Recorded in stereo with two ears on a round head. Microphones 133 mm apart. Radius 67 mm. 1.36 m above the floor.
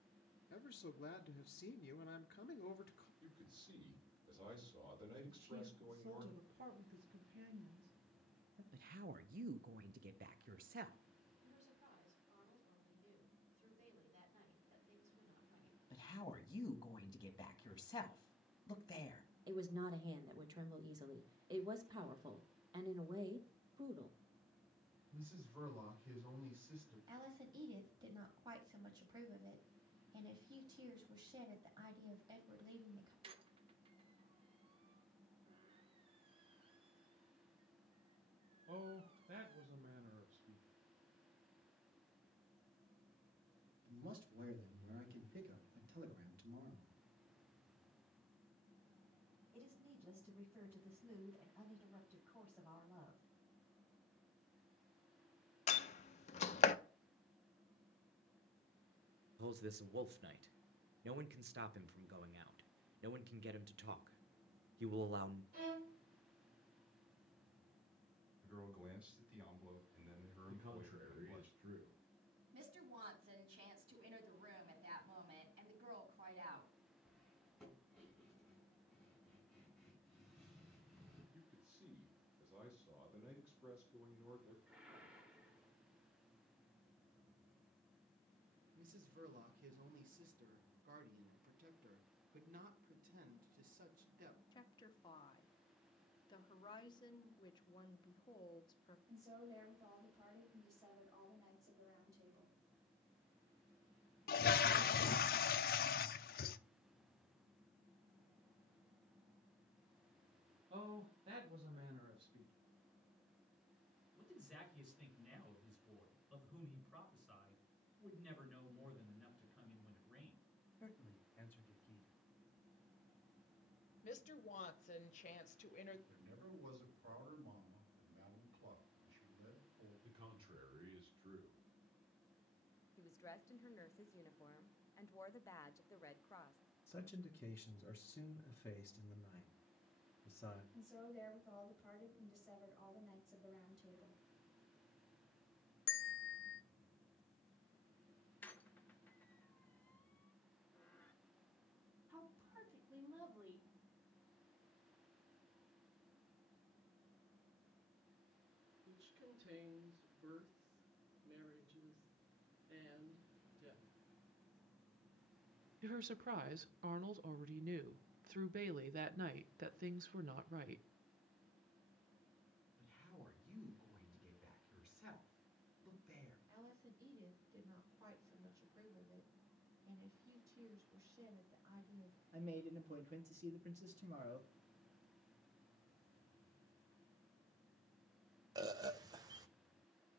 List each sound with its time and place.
0.5 s a man speaking: 70° left (ahead or behind), 0.7 m
3.2 s a man speaking: 35° right (ahead or behind), 4.5 m
5.3 s a woman speaking: 75° right (ahead or behind), 1.6 m
8.7 s a woman speaking: 65° right (ahead or behind), 0.5 m
11.4 s a woman speaking: 50° right (ahead or behind), 5 m
15.9 s a woman speaking: 30° left (ahead or behind), 1.3 m
19.5 s a woman speaking: 25° right (ahead or behind), 1.3 m
25.1 s a man speaking: 15° right (ahead or behind), 5 m
27.1 s a woman speaking: 30° right (ahead or behind), 2 m
33.2 s a squeak: 35° right (ahead or behind), 0.6 m
38.7 s a man speaking: 55° right (ahead or behind), 1.0 m
43.9 s a man speaking: 65° right (ahead or behind), 2.5 m
49.5 s a woman speaking: 15° right (ahead or behind), 7 m
55.7 s a door slam: 50° left (ahead or behind), 0.5 m
59.4 s a man speaking: 80° right, 0.8 m
65.5 s a violin: 60° right (ahead or behind), 3.5 m
68.4 s a man speaking: 10° right (ahead or behind), 2.5 m
70.5 s a man speaking: 50° right (ahead or behind), 1.3 m
72.5 s a woman speaking: 75° right (ahead or behind), 3.5 m
77.0 s cutlery clinking: centre (ahead or behind), 4.5 m
81.3 s a man speaking: 10° right (ahead or behind), 1.5 m
84.7 s a whoosh: 10° right (ahead or behind), 1.7 m
88.8 s a man speaking: 60° right (ahead or behind), 1.8 m
94.5 s a woman speaking: 30° left (ahead or behind), 0.9 m
99.1 s a woman speaking: 25° right (ahead or behind), 5.5 m
104.3 s a toilet flushing: 70° left (ahead or behind), 0.5 m
110.7 s a man speaking: 40° right (ahead or behind), 2.5 m
114.2 s a man speaking: 5° right (ahead or behind), 6.5 m
120.8 s a man speaking: 15° left (ahead or behind), 1.2 m
124.0 s a woman speaking: 55° left (ahead or behind), 0.9 m
126.1 s a man speaking: 80° right, 3.5 m
130.0 s a man speaking: 35° right (ahead or behind), 1.9 m
133.0 s a woman speaking: 20° left (ahead or behind), 0.7 m
136.9 s a man speaking: 20° left (ahead or behind), 1.1 m
140.7 s a woman speaking: 5° right (ahead or behind), 6.5 m
145.9 s a bell: 75° left (ahead or behind), 0.8 m
148.4 s a squeak: 10° left (ahead or behind), 0.6 m
152.1 s a woman speaking: 15° right (ahead or behind), 2.5 m
158.8 s a woman speaking: 85° right, 3 m
165.8 s a woman speaking: 60° right (ahead or behind), 0.6 m
172.8 s a woman speaking: 5° right (ahead or behind), 5.5 m
176.5 s a woman speaking: 25° right (ahead or behind), 3 m
182.3 s a man speaking: 50° right (ahead or behind), 1.4 m
188.6 s a bird: 25° right (ahead or behind), 0.5 m